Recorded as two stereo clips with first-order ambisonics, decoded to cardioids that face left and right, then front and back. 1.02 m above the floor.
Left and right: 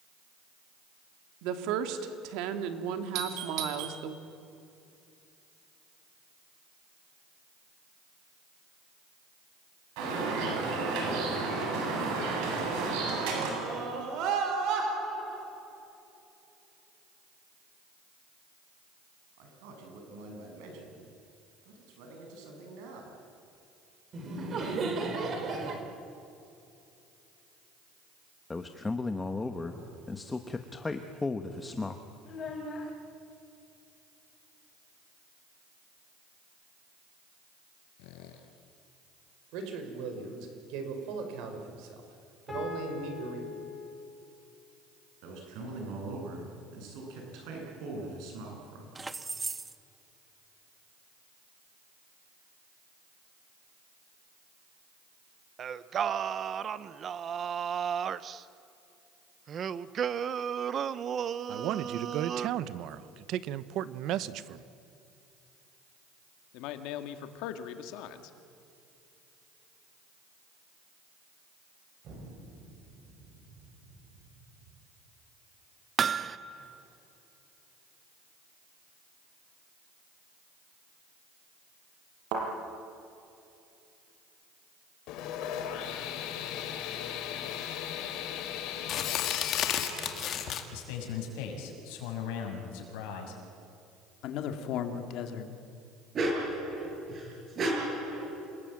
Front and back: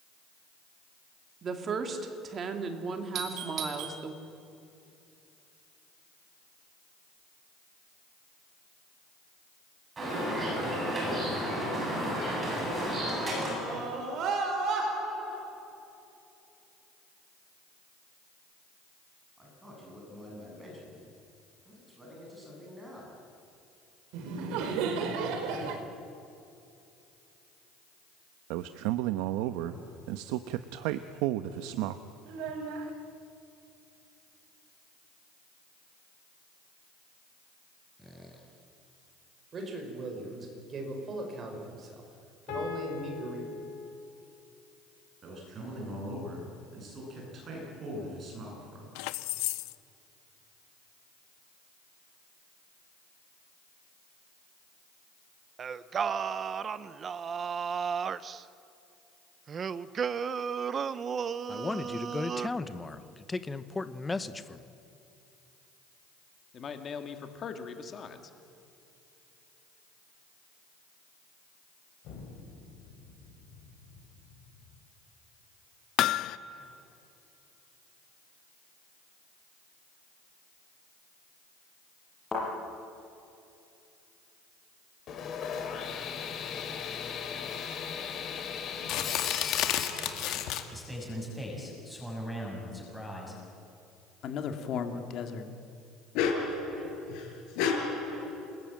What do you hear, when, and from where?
1.4 s a woman speaking: 115° right, 2.5 m
3.1 s a doorbell: 125° right, 2.5 m
10.0 s a bird: 105° right, 8 m
13.6 s a scream: 130° right, 4.5 m
19.4 s a man speaking: 95° right, 7.5 m
24.1 s laughter: 150° right, 4 m
28.5 s a man speaking: 170° left, 0.9 m
32.3 s a child speaking: 155° left, 4.5 m
38.0 s a squeak: 90° left, 4 m
39.5 s a man speaking: 115° right, 5.5 m
42.5 s a piano: 5° left, 4.5 m
45.2 s a man speaking: 115° right, 9.5 m
49.0 s keys jangling: 10° right, 0.7 m
55.6 s singing: 135° right, 0.6 m
61.5 s a man speaking: 80° right, 0.9 m
66.5 s a man speaking: 65° left, 2 m
72.0 s an explosion: 40° right, 5 m
76.0 s hammering: 30° right, 0.6 m
82.3 s a thud: 75° right, 7.5 m
85.1 s sawing: 55° left, 2.5 m
88.9 s a crack: 40° left, 1.9 m
90.7 s a man speaking: 90° left, 6.5 m
94.2 s a man speaking: 50° left, 2.5 m
96.2 s a dog barking: 25° right, 8 m